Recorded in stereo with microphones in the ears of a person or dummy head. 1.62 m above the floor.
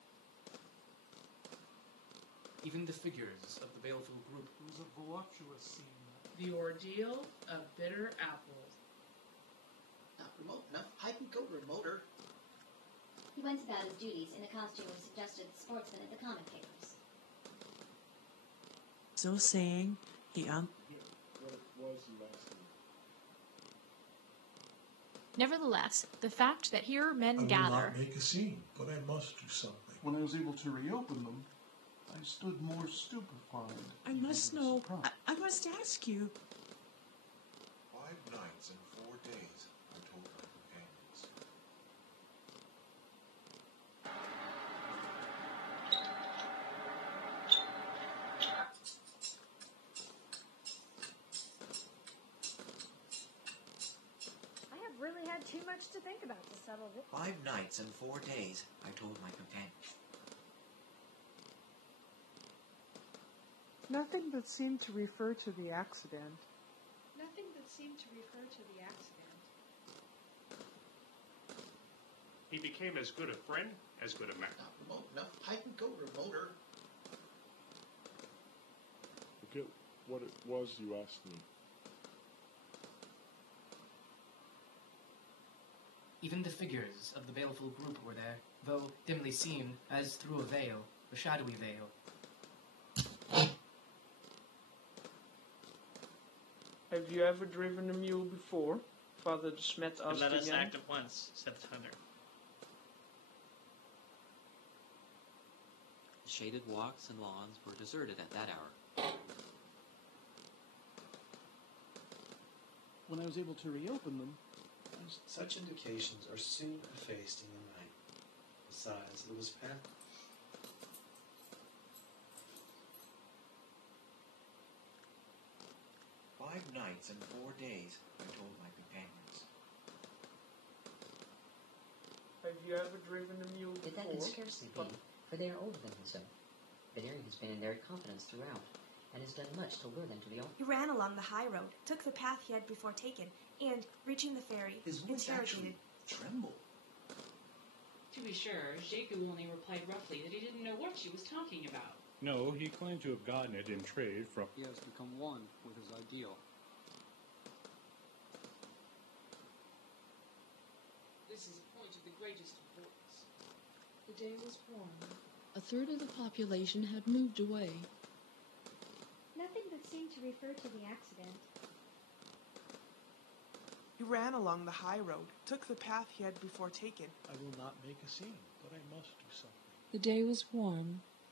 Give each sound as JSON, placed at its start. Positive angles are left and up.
{"t": 2.6, "sound": "a man speaking", "side_deg": -80, "distance_m": 2.0}
{"t": 4.6, "sound": "a man speaking", "side_deg": 5, "distance_m": 1.5}
{"t": 6.3, "sound": "a woman speaking", "side_deg": 60, "distance_m": 3.0}
{"t": 10.2, "sound": "a man speaking", "side_deg": -80, "distance_m": 2.5}
{"t": 13.4, "sound": "a woman speaking", "side_deg": 30, "distance_m": 3.5}
{"t": 19.2, "sound": "a woman speaking", "side_deg": 65, "distance_m": 0.5}
{"t": 20.8, "sound": "a man speaking", "side_deg": -35, "distance_m": 1.9}
{"t": 25.4, "sound": "a woman speaking", "side_deg": -70, "distance_m": 0.5}
{"t": 27.4, "sound": "a man speaking", "side_deg": -65, "distance_m": 3.0}
{"t": 30.0, "sound": "a man speaking", "side_deg": 10, "distance_m": 1.3}
{"t": 34.0, "sound": "a woman speaking", "side_deg": 65, "distance_m": 0.6}
{"t": 37.9, "sound": "a man speaking", "side_deg": -75, "distance_m": 3.0}
{"t": 44.0, "sound": "a doorbell", "side_deg": -25, "distance_m": 2.5}
{"t": 48.7, "sound": "scissors", "side_deg": -60, "distance_m": 2.5}
{"t": 54.7, "sound": "a woman speaking", "side_deg": 10, "distance_m": 0.7}
{"t": 57.1, "sound": "a man speaking", "side_deg": -70, "distance_m": 1.8}
{"t": 59.8, "sound": "tearing paper", "side_deg": 10, "distance_m": 5.5}
{"t": 63.9, "sound": "a woman speaking", "side_deg": 10, "distance_m": 0.5}
{"t": 67.2, "sound": "a woman speaking", "side_deg": 45, "distance_m": 1.9}
{"t": 72.5, "sound": "a man speaking", "side_deg": 65, "distance_m": 1.3}
{"t": 74.6, "sound": "a man speaking", "side_deg": -65, "distance_m": 2.5}
{"t": 79.4, "sound": "a man speaking", "side_deg": 10, "distance_m": 0.7}
{"t": 86.2, "sound": "a man speaking", "side_deg": 70, "distance_m": 1.3}
{"t": 93.0, "sound": "hammering", "side_deg": -25, "distance_m": 0.6}
{"t": 96.9, "sound": "a woman speaking", "side_deg": 0, "distance_m": 0.8}
{"t": 100.1, "sound": "a man speaking", "side_deg": 75, "distance_m": 1.0}
{"t": 106.2, "sound": "a man speaking", "side_deg": 80, "distance_m": 0.8}
{"t": 109.0, "sound": "knocking", "side_deg": -25, "distance_m": 0.7}
{"t": 113.1, "sound": "a man speaking", "side_deg": 30, "distance_m": 0.5}
{"t": 115.3, "sound": "a man speaking", "side_deg": 35, "distance_m": 4.5}
{"t": 119.9, "sound": "keys jangling", "side_deg": 30, "distance_m": 3.5}
{"t": 126.4, "sound": "a man speaking", "side_deg": -40, "distance_m": 2.0}
{"t": 132.4, "sound": "a woman speaking", "side_deg": -25, "distance_m": 2.5}
{"t": 133.8, "sound": "a man speaking", "side_deg": -20, "distance_m": 2.0}
{"t": 140.6, "sound": "a woman speaking", "side_deg": -80, "distance_m": 1.2}
{"t": 144.8, "sound": "a man speaking", "side_deg": -45, "distance_m": 2.0}
{"t": 148.1, "sound": "a woman speaking", "side_deg": 50, "distance_m": 4.0}
{"t": 152.2, "sound": "a man speaking", "side_deg": -40, "distance_m": 0.7}
{"t": 154.6, "sound": "a man speaking", "side_deg": 20, "distance_m": 0.8}
{"t": 161.3, "sound": "a woman speaking", "side_deg": 25, "distance_m": 4.5}
{"t": 164.1, "sound": "a woman speaking", "side_deg": 30, "distance_m": 5.5}
{"t": 165.6, "sound": "a woman speaking", "side_deg": 50, "distance_m": 0.7}
{"t": 169.3, "sound": "a woman speaking", "side_deg": 40, "distance_m": 1.3}
{"t": 174.0, "sound": "a woman speaking", "side_deg": 70, "distance_m": 0.5}
{"t": 177.3, "sound": "a man speaking", "side_deg": 10, "distance_m": 1.1}
{"t": 179.9, "sound": "a woman speaking", "side_deg": -25, "distance_m": 0.5}